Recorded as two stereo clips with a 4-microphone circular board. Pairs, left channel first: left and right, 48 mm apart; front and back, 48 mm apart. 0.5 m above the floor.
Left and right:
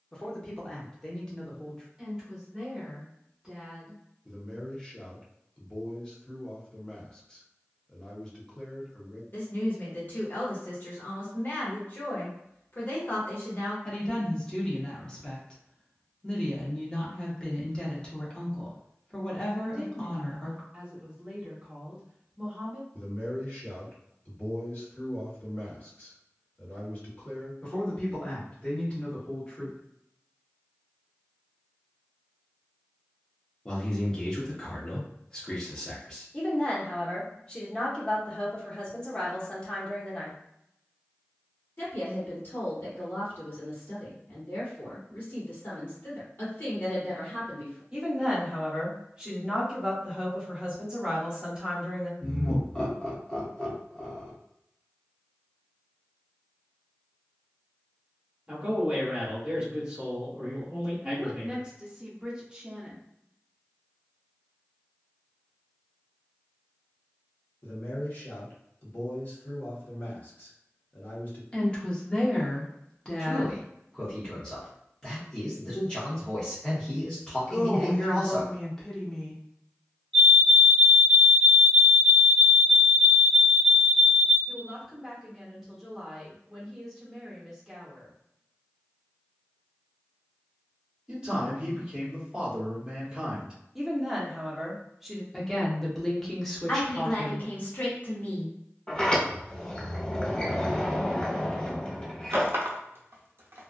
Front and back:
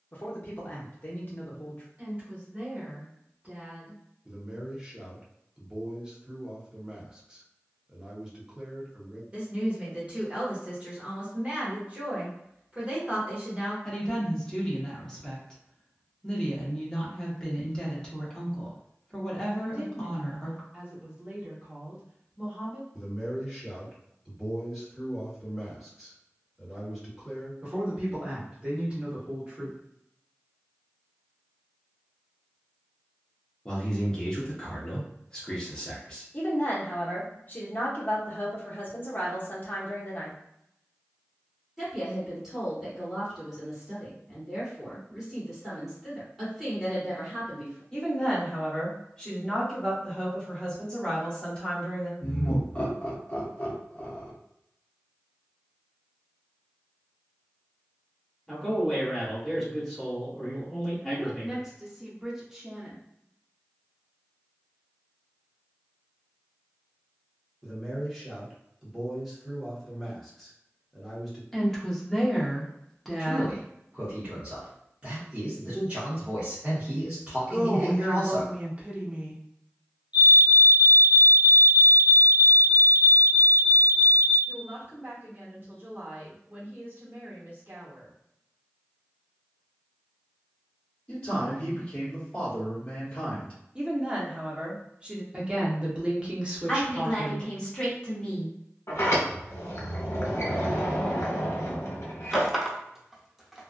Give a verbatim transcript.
Before the people act, they need to know the whole tr And 'twas there, Dad With a merry shout, the boys threw off their masks, and I was declared a reg This news made the two eldest sisters almost mad with joy, for they thought they should now Had he done his duty in that respect, Livia need not have been indebted to her uncle for whatever of honour or as it was later called, Mohammed With a merry shout, the boys threw off their masks, and I was declared Before the people act, they need to know the whole truth. While he's engaged with the cardinal, screeched the sacrist. Even then, however, she did not give up the hope of her husband's arrival sometime during the night. Sepia had been told that Galofta was in the study, and therefore received the summons thither, a thing that had never happened before. Even then, however, she did not give up the hope of her husband's arrival sometime during the Now go away, Rattle, there's a good soul, or you'll only We went aggravate her. next to see Bridget Shannon. With a merry shout, the boys threw off their masks, and I was de And 'twas there, Dad Truly, quoth he to himself, that is little John's voice, and he is talking in Go, if anger you also. love me and pity me. He will not come back again until July, when he is to marry Miss Gower. In time he became the father of mankind. Even then, however, she did Again the blinking switch I'm to be glad you coffee. came straight to me.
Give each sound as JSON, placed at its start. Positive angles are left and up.
{"t": 0.1, "sound": "a man speaking", "azimuth_deg": 20, "distance_m": 0.8}
{"t": 2.0, "sound": "a woman speaking", "azimuth_deg": -155, "distance_m": 1.0}
{"t": 4.2, "sound": "a man speaking", "azimuth_deg": 135, "distance_m": 0.7}
{"t": 9.3, "sound": "a woman speaking", "azimuth_deg": 125, "distance_m": 1.3}
{"t": 13.8, "sound": "a woman speaking", "azimuth_deg": 50, "distance_m": 0.8}
{"t": 19.6, "sound": "a woman speaking", "azimuth_deg": -145, "distance_m": 1.2}
{"t": 22.9, "sound": "a man speaking", "azimuth_deg": 95, "distance_m": 1.6}
{"t": 27.6, "sound": "a man speaking", "azimuth_deg": 140, "distance_m": 1.4}
{"t": 33.6, "sound": "a man speaking", "azimuth_deg": 45, "distance_m": 0.6}
{"t": 36.3, "sound": "a woman speaking", "azimuth_deg": 30, "distance_m": 0.8}
{"t": 41.8, "sound": "a woman speaking", "azimuth_deg": 95, "distance_m": 1.7}
{"t": 47.9, "sound": "a woman speaking", "azimuth_deg": -45, "distance_m": 1.3}
{"t": 52.2, "sound": "laughter", "azimuth_deg": 30, "distance_m": 0.8}
{"t": 58.5, "sound": "a man speaking", "azimuth_deg": -70, "distance_m": 1.2}
{"t": 61.0, "sound": "a woman speaking", "azimuth_deg": -120, "distance_m": 0.7}
{"t": 67.6, "sound": "a man speaking", "azimuth_deg": 85, "distance_m": 1.0}
{"t": 71.5, "sound": "a woman speaking", "azimuth_deg": 75, "distance_m": 0.6}
{"t": 73.2, "sound": "a man speaking", "azimuth_deg": 150, "distance_m": 1.0}
{"t": 77.5, "sound": "a woman speaking", "azimuth_deg": 160, "distance_m": 0.7}
{"t": 80.1, "sound": "a fire alarm", "azimuth_deg": 155, "distance_m": 1.8}
{"t": 84.5, "sound": "a woman speaking", "azimuth_deg": -175, "distance_m": 1.0}
{"t": 91.1, "sound": "a man speaking", "azimuth_deg": -40, "distance_m": 0.9}
{"t": 93.8, "sound": "a woman speaking", "azimuth_deg": -170, "distance_m": 0.7}
{"t": 95.3, "sound": "a woman speaking", "azimuth_deg": 170, "distance_m": 0.7}
{"t": 96.7, "sound": "a woman speaking", "azimuth_deg": 65, "distance_m": 0.9}
{"t": 98.9, "sound": "a sliding door", "azimuth_deg": 20, "distance_m": 0.7}
{"t": 102.3, "sound": "a running tap", "azimuth_deg": -90, "distance_m": 0.5}